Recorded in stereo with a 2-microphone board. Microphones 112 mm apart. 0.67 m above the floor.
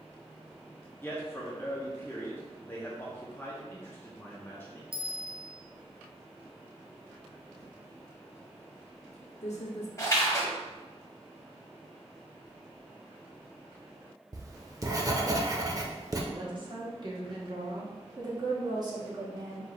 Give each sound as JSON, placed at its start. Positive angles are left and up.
{"t": 1.0, "sound": "a man speaking", "side_deg": 20, "distance_m": 0.7}
{"t": 4.9, "sound": "a bell", "side_deg": -55, "distance_m": 0.7}
{"t": 7.6, "sound": "typing on a keyboard", "side_deg": 80, "distance_m": 0.8}
{"t": 10.0, "sound": "a splash", "side_deg": 25, "distance_m": 1.5}
{"t": 14.3, "sound": "writing", "side_deg": -30, "distance_m": 0.6}
{"t": 16.3, "sound": "a woman speaking", "side_deg": -45, "distance_m": 1.1}
{"t": 18.2, "sound": "a woman speaking", "side_deg": -35, "distance_m": 1.3}